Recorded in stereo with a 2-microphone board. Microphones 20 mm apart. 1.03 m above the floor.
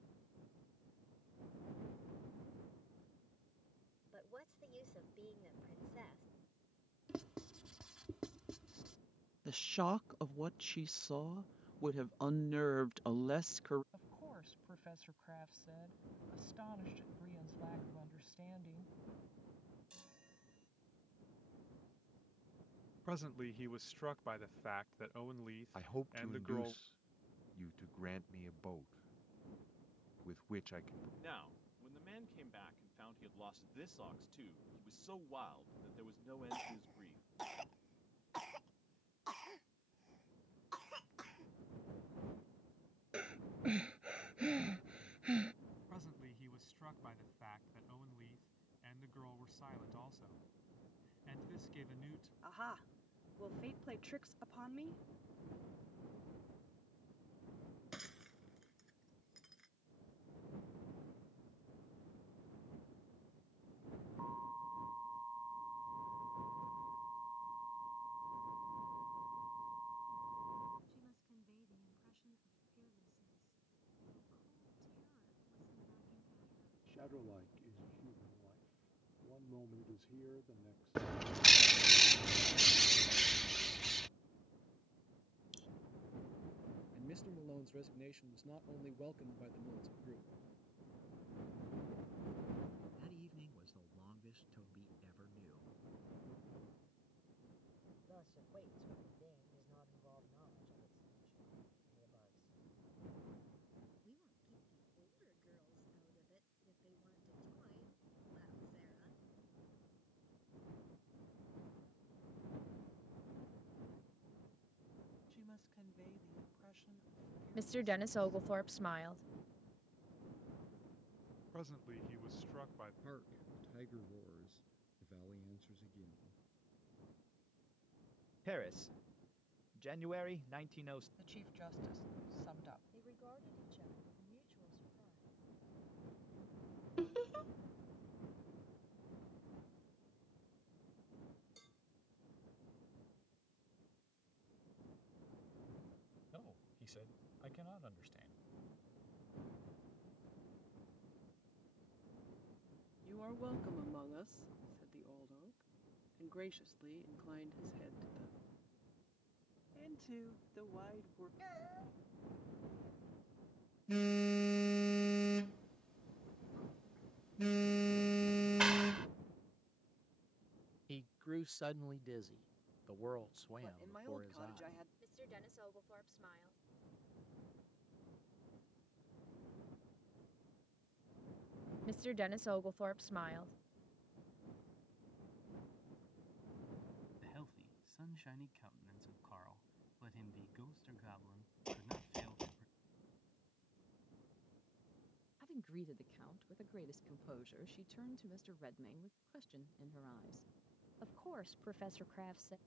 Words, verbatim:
But what's the use of being a princess? The shock of what she saw would have unnerved a less courageous... Of course, Professor Kraft said, astonished at Brienne's lack of understanding. Presently, he was struck by the fact that Owen Leith I hope and to the girl... you to grant me a boat with which I can... Now, when the man came back and found he had lost this ox too, he was so wild that there was no end to his grief. Presently, he was struck by the fact that Owen Leith and the girl were silent also. And this gave a new... Aha! Will fate play tricks upon me? She must convey the impression of fearlessness. Cold terror was lurking at her. Shadow-like is human life. One moment it is here, the next... And Mister Malone's resignation was not only welcomed by the militant group. That evening was the longest Toby ever knew. Thus, acquaintance with the thing does not involve knowledge of its nature. Remarks. We won't keep the older girls out of it if they want to join, laughed Sarah. She must convey the impression of... Mister Dennis Oglethorpe smiled. Presently, he was struck by... Hark, tiger roars. The valley answers again. Paris, January nineteen oh six. The Chief Justice summed up. They regarded each other with mutual surprise. No, he said, I cannot understand. You are welcome among us, said the old oak, and graciously inclined his head to them. And to the wide world. He grew suddenly dizzy. The world swam in my before old his cottage eyes. I had... Mister Dennis Oglethorpe smiled. Mister Dennis Oglethorpe smiled. The healthy, sunshiny countenance of Carl, let him be ghost or goblin, could not fail to... Having greeted the Count with the greatest composure, she turned to Mister Redmayne with question in her eyes. Of course, Professor Kraft said...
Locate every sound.
4.1 s a woman speaking: 50° right (ahead or behind)
7.1 s writing: 45° right (ahead or behind)
9.4 s a woman speaking: 35° right (ahead or behind)
13.9 s a woman speaking: 80° right
19.9 s a chime: 60° right (ahead or behind)
23.1 s a man speaking: 5° left (ahead or behind)
25.7 s a man speaking: 75° left (ahead or behind)
31.2 s a man speaking: 25° right (ahead or behind)
36.5 s a cough: 10° right (ahead or behind)
43.1 s breathing: 70° right (ahead or behind)
45.9 s a man speaking: 15° right (ahead or behind)
52.4 s a woman speaking: 40° right (ahead or behind)
57.9 s breaking glass: 20° right (ahead or behind)
64.2 s an alarm: 60° right (ahead or behind)
70.9 s a woman speaking: 15° right (ahead or behind)
76.9 s a man speaking: 20° right (ahead or behind)
81.0 s a bird: 15° left (ahead or behind)
85.5 s dripping: 25° right (ahead or behind)
86.9 s a man speaking: 45° right (ahead or behind)
93.0 s a man speaking: 65° right (ahead or behind)
98.1 s a man speaking: 55° right (ahead or behind)
104.0 s a woman speaking: 50° right (ahead or behind)
115.3 s a woman speaking: 15° right (ahead or behind)
117.5 s a woman speaking: centre (ahead or behind)
121.5 s a man speaking: 5° left (ahead or behind)
123.0 s a man speaking: 45° right (ahead or behind)
128.4 s a man speaking: 40° right (ahead or behind)
131.2 s a woman speaking: 20° right (ahead or behind)
132.9 s a woman speaking: 70° right (ahead or behind)
137.0 s laughter: 30° left (ahead or behind)
141.6 s a cowbell: 5° right (ahead or behind)
146.3 s a man speaking: 5° right (ahead or behind)
153.1 s a woman speaking: 75° right (ahead or behind)
159.8 s a woman speaking: 25° left (ahead or behind)
161.4 s a child speaking: 10° right (ahead or behind)
163.9 s a phone buzzing: 45° left (ahead or behind)
168.6 s a clap: 35° right (ahead or behind)
170.9 s a man speaking: 15° right (ahead or behind)
173.6 s a man speaking: 45° right (ahead or behind)
175.0 s a woman speaking: 25° right (ahead or behind)
181.9 s a woman speaking: 75° right (ahead or behind)
187.2 s a man speaking: 55° right (ahead or behind)
191.7 s running footsteps: 55° left (ahead or behind)
195.4 s a woman speaking: 25° left (ahead or behind)
201.0 s a woman speaking: 55° right (ahead or behind)